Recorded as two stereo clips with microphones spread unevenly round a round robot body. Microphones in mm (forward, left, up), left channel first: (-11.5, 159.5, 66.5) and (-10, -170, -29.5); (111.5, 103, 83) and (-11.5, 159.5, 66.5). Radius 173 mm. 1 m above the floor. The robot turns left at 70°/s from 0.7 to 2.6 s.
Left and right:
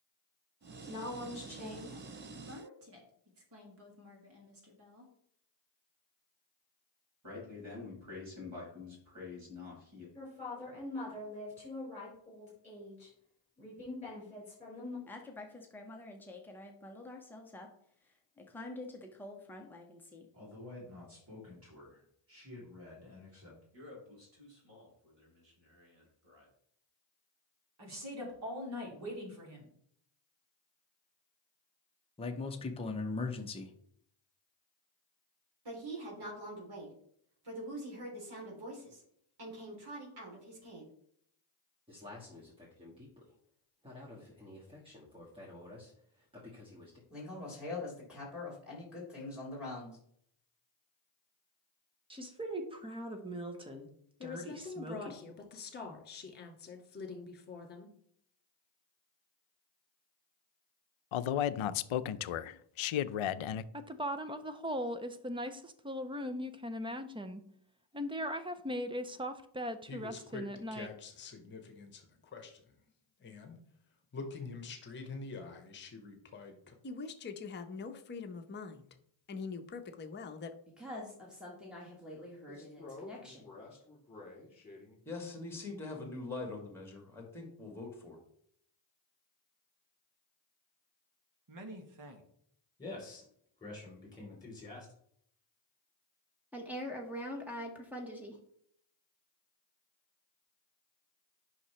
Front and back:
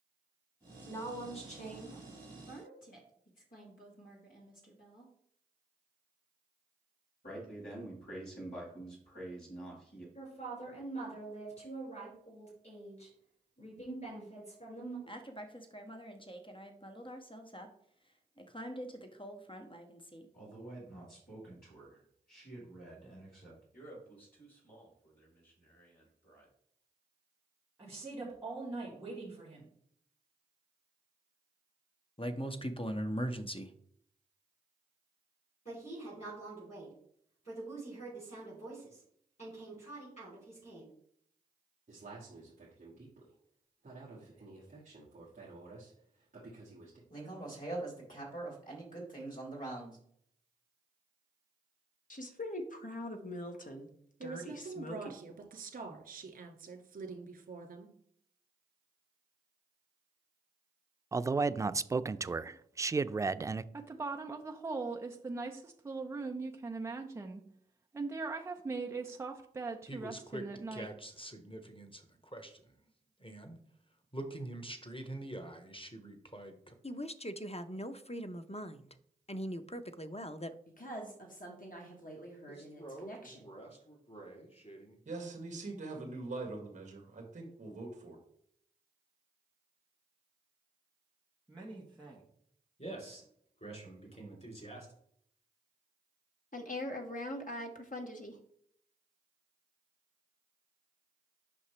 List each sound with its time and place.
0.8 s a woman speaking: 55° left, 3.5 m; by 2.0 s 30° right, 3.5 m
2.5 s a woman speaking: 40° right, 1.9 m; by 5.1 s 50° right, 1.9 m
7.2 s a man speaking: 50° right, 5 m
10.2 s a woman speaking: 5° left, 5 m
15.1 s a woman speaking: 20° right, 0.8 m
20.3 s a man speaking: 45° right, 3 m
23.7 s a man speaking: 40° right, 4 m
27.8 s a woman speaking: 125° right, 2.5 m
32.2 s a man speaking: 5° left, 0.8 m
35.6 s a woman speaking: 85° right, 3 m
41.9 s a man speaking: 160° right, 1.6 m
47.1 s a man speaking: 5° right, 3.5 m
52.1 s a woman speaking: 30° right, 1.0 m
54.2 s a woman speaking: 155° left, 1.8 m
61.1 s a man speaking: 85° left, 0.6 m
63.7 s a woman speaking: 145° right, 0.5 m
69.9 s a man speaking: 25° left, 1.2 m
76.8 s a woman speaking: 25° left, 0.7 m
80.7 s a woman speaking: 5° right, 1.4 m
82.5 s a man speaking: 15° left, 3 m
85.0 s a man speaking: straight behind, 2.0 m
91.5 s a man speaking: 115° right, 1.1 m
92.8 s a man speaking: 10° left, 3.5 m
96.5 s a woman speaking: 15° right, 1.2 m